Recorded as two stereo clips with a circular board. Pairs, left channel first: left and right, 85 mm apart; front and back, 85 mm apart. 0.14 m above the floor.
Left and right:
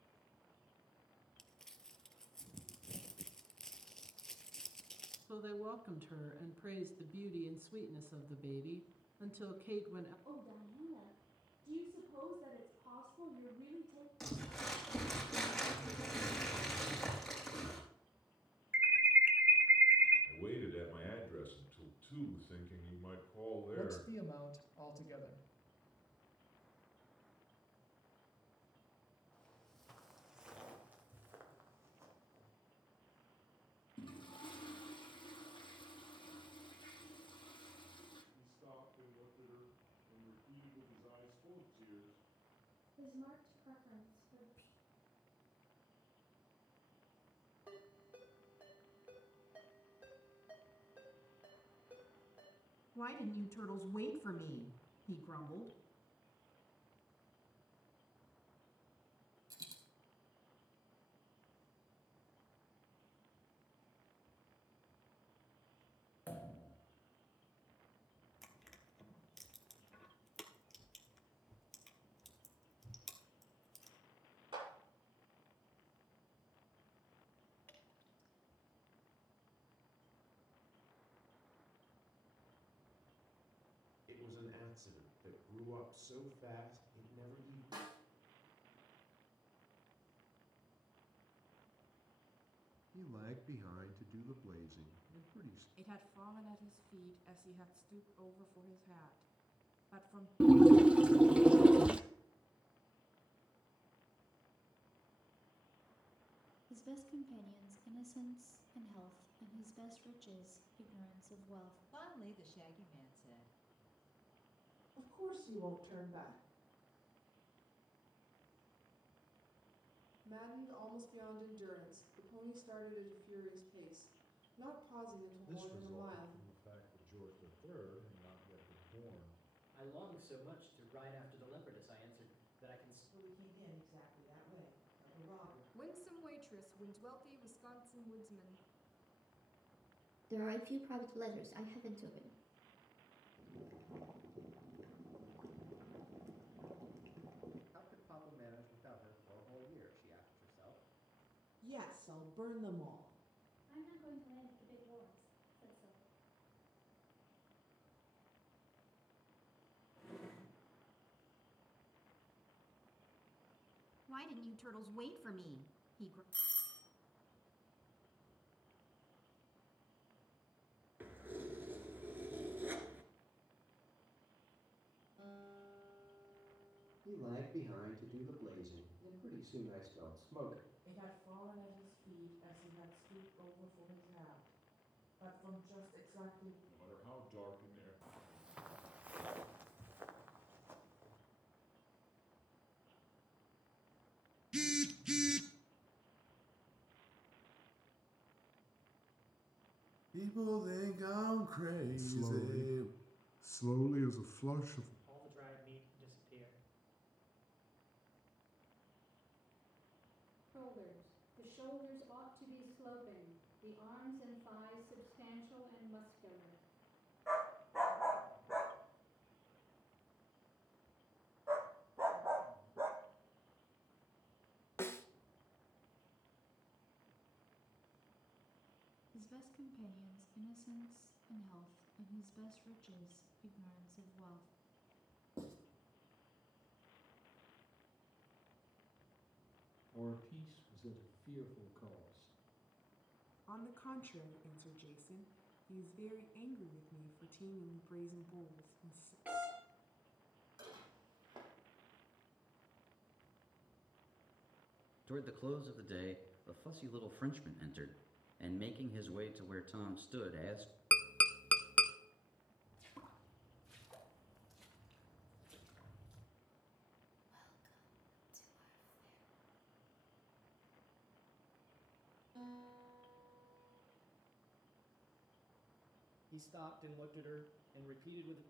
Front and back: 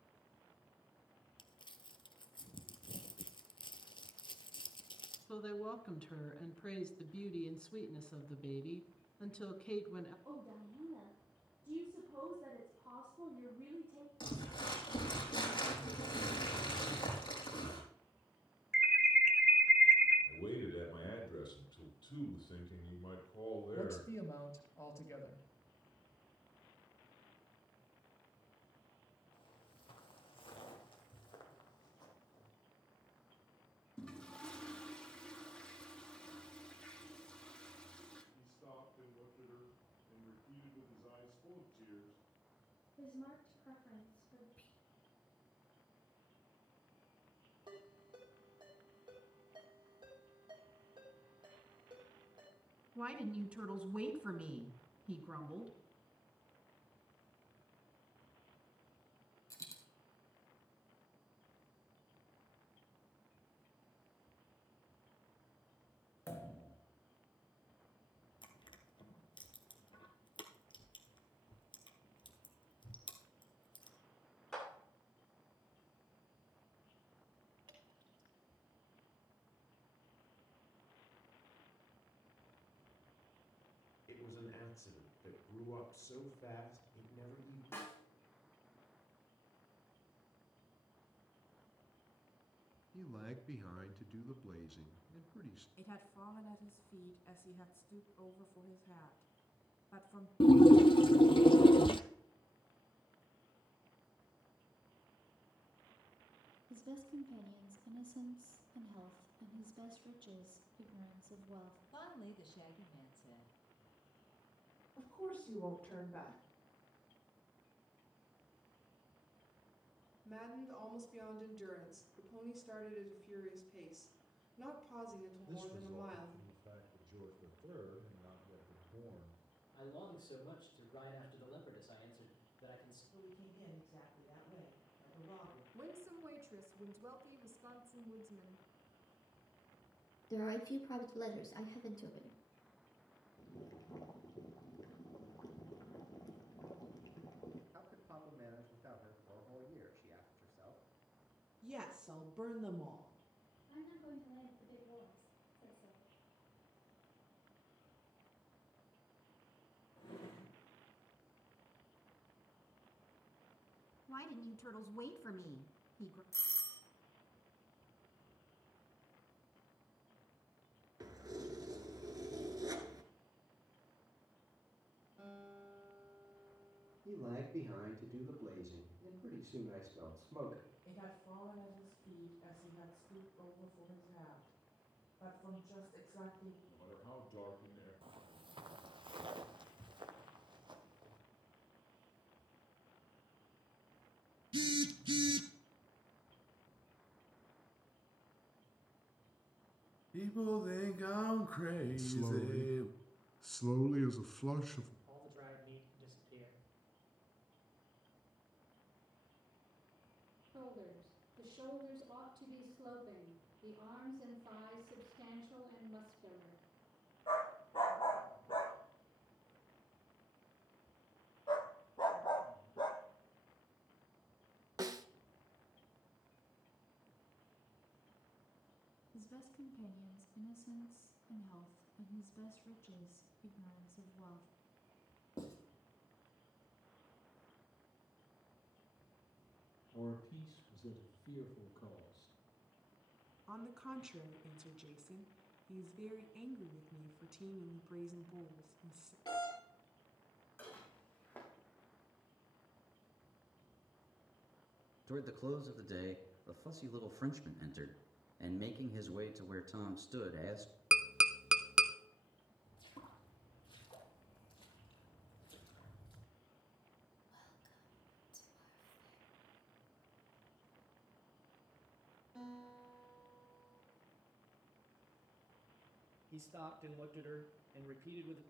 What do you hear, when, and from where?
1.4 s crumpling: 10° left, 1.0 m
5.3 s a woman speaking: 65° right, 1.4 m
10.2 s a woman speaking: 115° right, 5 m
14.2 s crumpling: 5° left, 5.5 m
18.7 s an alarm: 115° right, 1.8 m
20.3 s a man speaking: 20° left, 4.5 m
23.7 s a man speaking: 50° left, 3 m
29.3 s footsteps: 15° left, 3 m; by 32.5 s 40° right, 4.5 m
34.0 s a toilet flushing: 80° left, 1.8 m
38.3 s a man speaking: 75° right, 7 m
43.0 s a woman speaking: 75° right, 5.5 m
44.6 s whispering: 65° left, 1.3 m
47.7 s a ringtone: 160° right, 4.5 m
53.0 s a woman speaking: 115° left, 2 m
59.5 s a dropped coin: 45° right, 2.5 m
66.3 s a pop: 40° left, 1.4 m
68.4 s crushing: 5° left, 1.6 m
74.5 s a clap: 85° right, 8.5 m
77.7 s dripping: 155° left, 4.5 m
84.1 s a man speaking: 45° right, 4.5 m
87.7 s a snare drum: 60° right, 5.5 m
92.9 s a man speaking: 95° right, 1.2 m
95.8 s a woman speaking: 20° right, 1.6 m
100.4 s a splash: 15° right, 0.7 m
106.7 s a woman speaking: straight behind, 4 m
111.9 s a woman speaking: 15° left, 3.5 m
115.0 s a woman speaking: 70° right, 8.5 m
120.2 s a woman speaking: 95° right, 4 m
125.5 s a man speaking: 160° right, 4.5 m
129.7 s a man speaking: 20° right, 8 m
133.1 s a man speaking: 55° right, 7.5 m
135.7 s a woman speaking: straight behind, 1.7 m
140.3 s a woman speaking: 35° right, 3 m
143.4 s boiling: 40° right, 1.5 m
147.7 s a man speaking: 135° right, 3 m
151.6 s a woman speaking: 100° right, 3 m
153.7 s a woman speaking: 20° right, 9 m
160.0 s a drawer: straight ahead, 4.5 m
164.1 s a woman speaking: 5° left, 1.3 m
166.3 s a doorbell: 25° left, 2.5 m
171.0 s keys jangling: 150° right, 1.4 m
175.2 s a guitar: 105° right, 7.5 m
177.1 s a man speaking: 130° right, 5.5 m
180.8 s a woman speaking: 50° right, 8 m
186.7 s a man speaking: 5° right, 3.5 m
188.0 s footsteps: 175° right, 0.7 m; by 191.2 s 150° right, 2 m
194.5 s a phone buzzing: 170° right, 0.8 m
200.1 s singing: 65° right, 1.2 m
201.9 s a man speaking: 85° left, 1.3 m
205.1 s a man speaking: 155° right, 4 m
210.5 s a woman speaking: 145° right, 5 m
217.3 s a dog barking: straight ahead, 4.5 m
221.5 s a dog barking: 30° right, 1.2 m
224.8 s a snare drum: 145° left, 0.7 m
229.1 s a woman speaking: 20° left, 1.4 m
235.4 s writing: 45° right, 4.5 m
239.9 s a man speaking: 10° left, 4 m
243.5 s a woman speaking: 105° left, 1.5 m
249.2 s a doorbell: 20° right, 5 m
250.6 s dishes clattering: 65° right, 4.5 m
255.1 s a man speaking: 155° right, 1.5 m
260.9 s tapping: 120° left, 0.8 m
262.6 s footsteps: 15° left, 5 m; by 266.2 s 10° right, 5 m
267.3 s whispering: 15° right, 6.5 m
272.4 s a guitar: 100° right, 4.5 m
276.3 s a man speaking: 125° right, 2.5 m